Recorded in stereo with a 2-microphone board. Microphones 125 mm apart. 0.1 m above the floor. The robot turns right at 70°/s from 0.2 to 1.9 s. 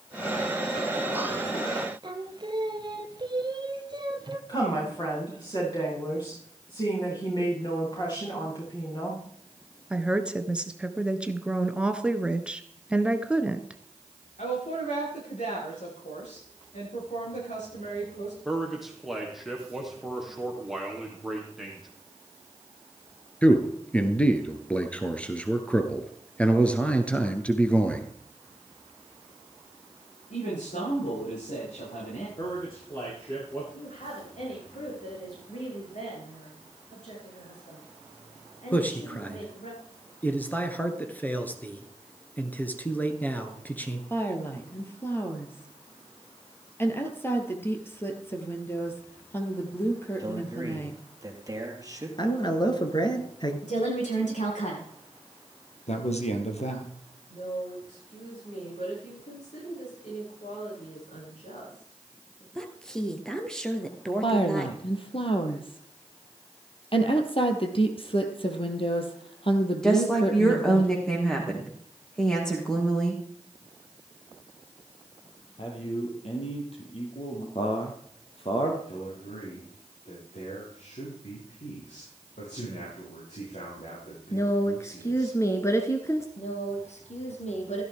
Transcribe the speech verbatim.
"Come, my friend," said Danglars, seeing that he made no impression on Peppino. "I heard," said Missus Pepper, "that you'd grown awfully rich, and I couldn't." "I will photograph the cadavers, of course, and perform the customary post—" Farragut's flagship was for a short while in great danger. Two, indeed, of Blake's horses were crippled, and it was high time to be going. "Even Stamboul, it is said, shall have an end." Farragut's flagship was... "You haven't any proof that it is really then," objected her husband. "Hush," he cried. "It is thy heart that fails thee, and 'tis too late now to change." Firelight and flowers. And outside the deep slits of windows hung the blue curtain of the night. That there should... "I want a loaf of bread." I... Dylan returned to Calcutta. That was the end of that. "No, excuse me, but if you consider this inequality is unjust..." "But, Keith, I'm sure that Dorothy and I..." Firelight and flowers. And outside the deep slits of windows hung the blue... "Just like your own nickname happened," he answered gloomily. "Have you any to equal far, far?" He'll agree that there should be peace. But soon afterwards he found out that... "No, excuse me, but if you can..." "No, excuse me, but if..."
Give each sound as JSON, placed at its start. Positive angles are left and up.
{"t": 2.0, "sound": "singing", "side_deg": -35, "distance_m": 1.3}
{"t": 4.5, "sound": "a woman speaking", "side_deg": 35, "distance_m": 7.0}
{"t": 9.9, "sound": "a woman speaking", "side_deg": -10, "distance_m": 1.2}
{"t": 14.4, "sound": "a woman speaking", "side_deg": 75, "distance_m": 8.5}
{"t": 18.4, "sound": "a man speaking", "side_deg": 0, "distance_m": 3.5}
{"t": 23.4, "sound": "a man speaking", "side_deg": 10, "distance_m": 1.5}
{"t": 30.3, "sound": "a man speaking", "side_deg": 80, "distance_m": 8.0}
{"t": 32.4, "sound": "a man speaking", "side_deg": 35, "distance_m": 7.0}
{"t": 33.7, "sound": "a woman speaking", "side_deg": 70, "distance_m": 7.0}
{"t": 38.7, "sound": "a man speaking", "side_deg": 15, "distance_m": 1.7}
{"t": 44.1, "sound": "a woman speaking", "side_deg": 20, "distance_m": 2.5}
{"t": 50.2, "sound": "a man speaking", "side_deg": -30, "distance_m": 3.0}
{"t": 52.2, "sound": "a man speaking", "side_deg": 35, "distance_m": 1.9}
{"t": 53.6, "sound": "a woman speaking", "side_deg": 75, "distance_m": 9.0}
{"t": 55.9, "sound": "a man speaking", "side_deg": 60, "distance_m": 2.5}
{"t": 57.3, "sound": "a woman speaking", "side_deg": 70, "distance_m": 7.5}
{"t": 62.5, "sound": "a woman speaking", "side_deg": 5, "distance_m": 1.9}
{"t": 64.2, "sound": "a woman speaking", "side_deg": 45, "distance_m": 2.5}
{"t": 69.8, "sound": "a woman speaking", "side_deg": 5, "distance_m": 5.0}
{"t": 75.6, "sound": "a man speaking", "side_deg": 50, "distance_m": 3.5}
{"t": 77.5, "sound": "a man speaking", "side_deg": 50, "distance_m": 2.5}
{"t": 78.9, "sound": "a man speaking", "side_deg": 70, "distance_m": 7.0}
{"t": 84.3, "sound": "a woman speaking", "side_deg": 25, "distance_m": 1.3}
{"t": 86.4, "sound": "a woman speaking", "side_deg": 65, "distance_m": 3.0}